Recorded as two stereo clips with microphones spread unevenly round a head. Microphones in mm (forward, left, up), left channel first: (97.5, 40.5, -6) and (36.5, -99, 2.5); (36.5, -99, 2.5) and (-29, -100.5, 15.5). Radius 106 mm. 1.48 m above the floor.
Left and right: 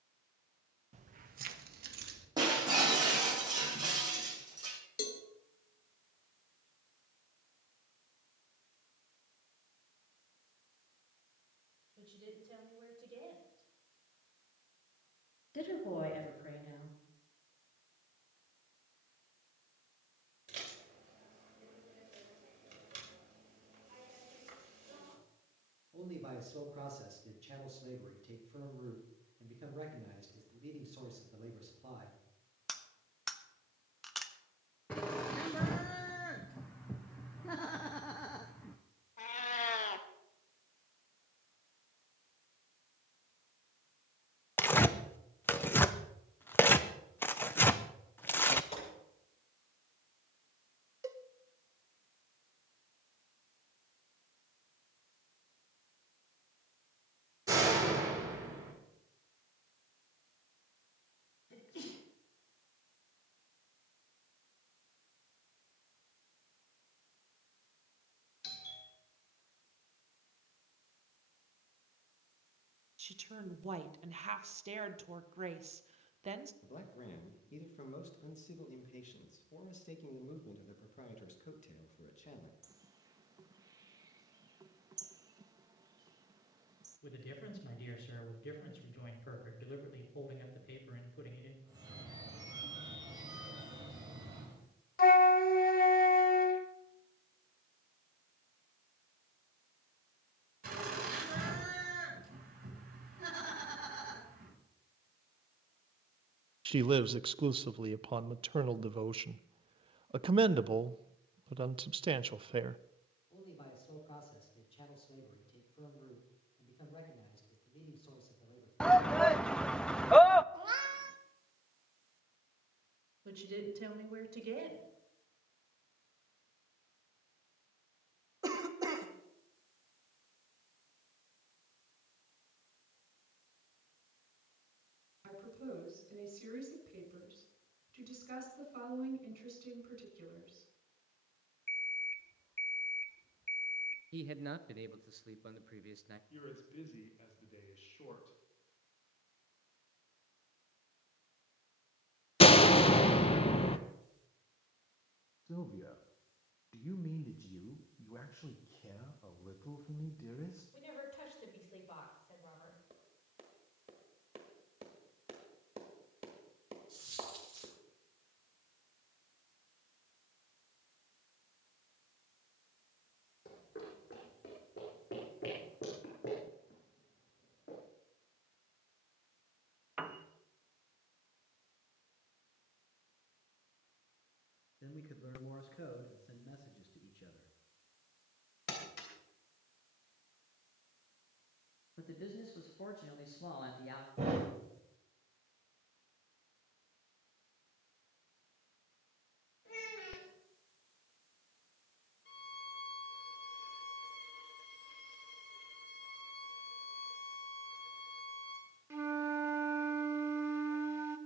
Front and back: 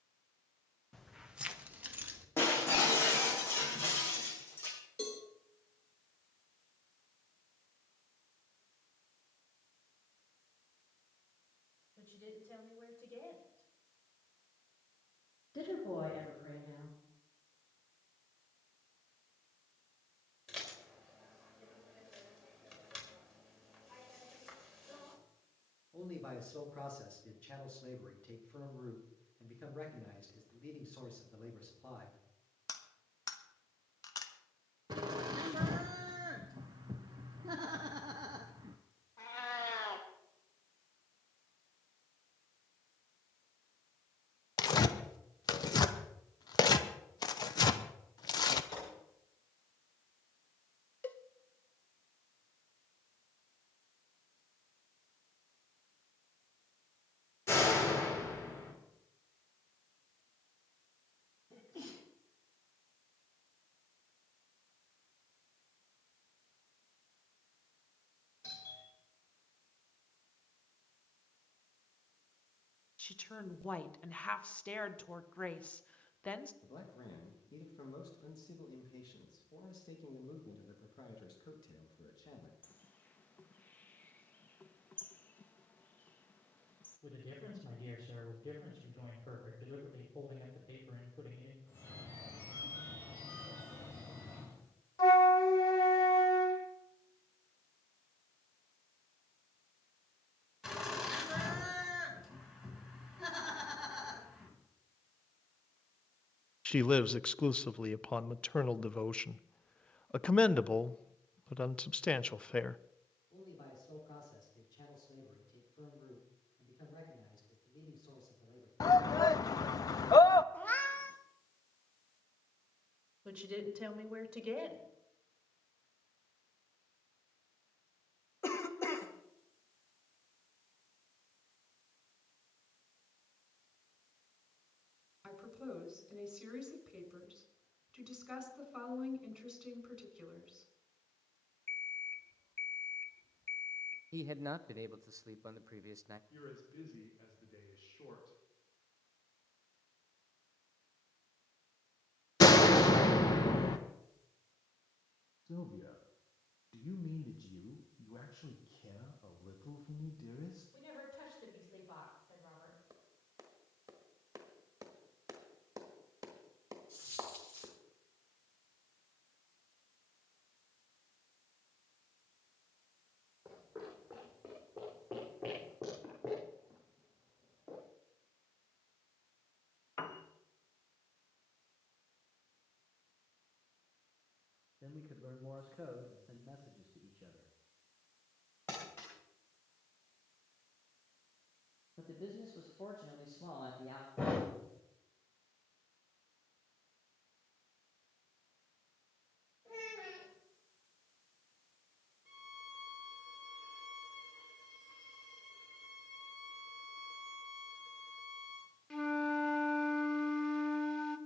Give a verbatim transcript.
Only by a slow process did chattel slavery take firm root and become recognized as the leading source of the labor supply. She turned white and half stared toward Grace. Then The Black Ram, either from most uncivil impatience or mistaking the movement of the proprietor's coat tail for a chatter, She lives exclusively upon maternal devotion, a commendable but unsubstantial fare. Only by a slow process did chattel slavery take firm root and become recognized as the leading source of the labor supply. But you didn't tell me where to get it. I propose, in a series of papers, to discuss the following interesting particulars. He had not been able to sleep on the previous night. You're as busy as the day is short. Sylvia, do you mean that you, you actually care a little for me, dearest? We never touched the beastly box, said Robert. Then we could learn Morse code and send messages to each other. But the business was fortunately small at the outset.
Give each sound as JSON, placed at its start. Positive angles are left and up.
{"t": 0.9, "sound": "keys jangling", "azimuth_deg": -90, "distance_m": 0.8}
{"t": 2.4, "sound": "breaking glass", "azimuth_deg": -55, "distance_m": 7.0}
{"t": 5.0, "sound": "a cowbell", "azimuth_deg": 90, "distance_m": 1.2}
{"t": 12.0, "sound": "a woman speaking", "azimuth_deg": -60, "distance_m": 7.0}
{"t": 15.5, "sound": "a woman speaking", "azimuth_deg": 35, "distance_m": 4.0}
{"t": 20.5, "sound": "dishes clattering", "azimuth_deg": -85, "distance_m": 4.5}
{"t": 25.9, "sound": "a man speaking", "azimuth_deg": -70, "distance_m": 3.5}
{"t": 32.7, "sound": "cutlery clinking", "azimuth_deg": -25, "distance_m": 1.3}
{"t": 34.9, "sound": "laughter", "azimuth_deg": 150, "distance_m": 0.6}
{"t": 39.2, "sound": "a cat meowing", "azimuth_deg": 60, "distance_m": 1.0}
{"t": 44.6, "sound": "tearing paper", "azimuth_deg": -10, "distance_m": 0.7}
{"t": 48.7, "sound": "a gunshot", "azimuth_deg": 20, "distance_m": 5.5}
{"t": 51.0, "sound": "a cowbell", "azimuth_deg": -60, "distance_m": 0.7}
{"t": 57.5, "sound": "a door slam", "azimuth_deg": -45, "distance_m": 4.0}
{"t": 61.5, "sound": "a sneeze", "azimuth_deg": 75, "distance_m": 4.5}
{"t": 68.4, "sound": "a doorbell", "azimuth_deg": 75, "distance_m": 3.0}
{"t": 73.0, "sound": "a woman speaking", "azimuth_deg": -70, "distance_m": 1.3}
{"t": 76.6, "sound": "a man speaking", "azimuth_deg": 30, "distance_m": 2.5}
{"t": 82.6, "sound": "a bird", "azimuth_deg": -65, "distance_m": 0.9}
{"t": 87.0, "sound": "a man speaking", "azimuth_deg": 65, "distance_m": 3.5}
{"t": 91.7, "sound": "a phone ringing", "azimuth_deg": -50, "distance_m": 4.5}
{"t": 95.0, "sound": "a flute", "azimuth_deg": 50, "distance_m": 0.8}
{"t": 100.6, "sound": "laughter", "azimuth_deg": -90, "distance_m": 8.0}
{"t": 106.7, "sound": "a man speaking", "azimuth_deg": -80, "distance_m": 0.5}
{"t": 113.3, "sound": "a man speaking", "azimuth_deg": 15, "distance_m": 5.0}
{"t": 118.8, "sound": "a shout", "azimuth_deg": -20, "distance_m": 0.6}
{"t": 120.5, "sound": "a cat meowing", "azimuth_deg": -65, "distance_m": 1.1}
{"t": 123.2, "sound": "a woman speaking", "azimuth_deg": -100, "distance_m": 3.5}
{"t": 128.4, "sound": "a cough", "azimuth_deg": -50, "distance_m": 2.0}
{"t": 135.2, "sound": "a woman speaking", "azimuth_deg": -95, "distance_m": 6.0}
{"t": 141.7, "sound": "an alarm clock", "azimuth_deg": 0, "distance_m": 0.6}
{"t": 144.1, "sound": "a man speaking", "azimuth_deg": -145, "distance_m": 0.6}
{"t": 146.3, "sound": "a man speaking", "azimuth_deg": 20, "distance_m": 3.0}
{"t": 152.4, "sound": "a door slam", "azimuth_deg": 25, "distance_m": 0.7}
{"t": 155.5, "sound": "a man speaking", "azimuth_deg": -5, "distance_m": 1.3}
{"t": 160.7, "sound": "a woman speaking", "azimuth_deg": 25, "distance_m": 5.0}
{"t": 162.9, "sound": "a clap", "azimuth_deg": -175, "distance_m": 1.5}
{"t": 166.9, "sound": "a dropped coin", "azimuth_deg": -55, "distance_m": 9.0}
{"t": 173.4, "sound": "running footsteps", "azimuth_deg": 105, "distance_m": 4.0}
{"t": 180.0, "sound": "a piano", "azimuth_deg": -35, "distance_m": 1.4}
{"t": 184.8, "sound": "a man speaking", "azimuth_deg": 100, "distance_m": 1.3}
{"t": 188.7, "sound": "crumpling", "azimuth_deg": 80, "distance_m": 3.0}
{"t": 192.0, "sound": "a man speaking", "azimuth_deg": 60, "distance_m": 1.6}
{"t": 194.2, "sound": "a thud", "azimuth_deg": -75, "distance_m": 4.0}
{"t": 199.7, "sound": "a child speaking", "azimuth_deg": 80, "distance_m": 5.5}
{"t": 202.2, "sound": "a violin", "azimuth_deg": 100, "distance_m": 2.5}
{"t": 208.9, "sound": "a flute", "azimuth_deg": -95, "distance_m": 1.1}